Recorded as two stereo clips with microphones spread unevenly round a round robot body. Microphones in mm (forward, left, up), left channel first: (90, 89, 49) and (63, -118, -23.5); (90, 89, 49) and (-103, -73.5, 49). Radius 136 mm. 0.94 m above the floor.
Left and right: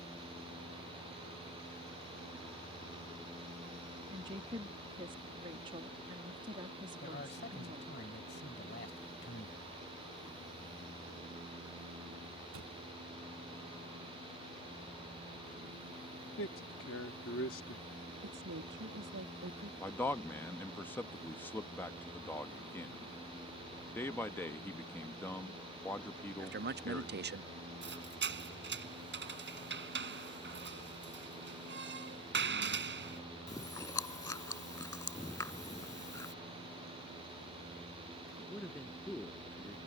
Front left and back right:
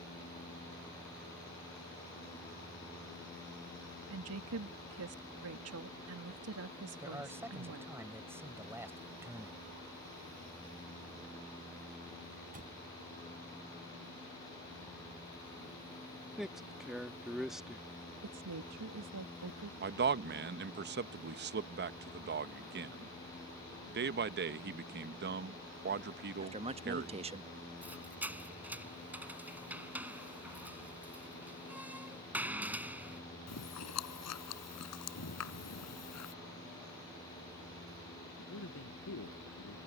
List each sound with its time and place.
4.1 s a woman speaking: 160° right
7.0 s a man speaking: 140° left
12.5 s a door slam: 80° right
16.4 s a man speaking: 130° left
18.2 s a woman speaking: 120° right
19.8 s a man speaking: 170° left
26.4 s a man speaking: 75° right
27.8 s a squeak: 55° right
33.5 s chewing: 10° left
38.4 s a man speaking: straight ahead